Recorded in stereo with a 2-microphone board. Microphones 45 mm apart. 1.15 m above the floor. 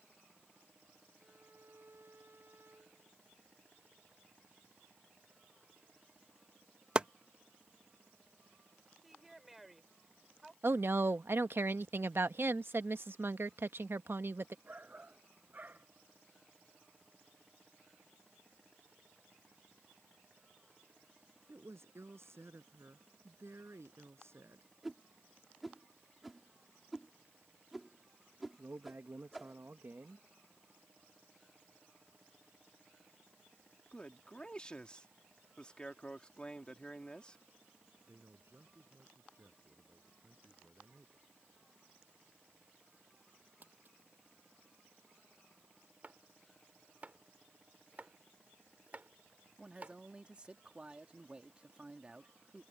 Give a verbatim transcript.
Oh no, I don't care anything about him, said Missus Munger, touching her pony with the... It was ill said of her. Very ill said. Low bag limits on all game. Good gracious! The Scarecrow exclaimed at hearing this. They know just as much as Jeff would about the countries where they make it. One has only to sit quiet and wait to find out who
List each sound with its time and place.
1.2 s a violin: 60° right (ahead or behind)
7.0 s chopping: 25° right (ahead or behind)
9.0 s a woman speaking: 5° right (ahead or behind)
10.6 s a woman speaking: 60° right (ahead or behind)
14.7 s a shout: 45° right (ahead or behind)
21.5 s a woman speaking: 70° right (ahead or behind)
24.8 s a whoosh: centre (ahead or behind)
28.6 s a man speaking: 65° right (ahead or behind)
33.9 s a man speaking: 25° left (ahead or behind)
38.1 s a man speaking: 60° right (ahead or behind)
43.6 s crumpling: 40° right (ahead or behind)
46.0 s chopping: 40° right (ahead or behind)
49.6 s a man speaking: 20° right (ahead or behind)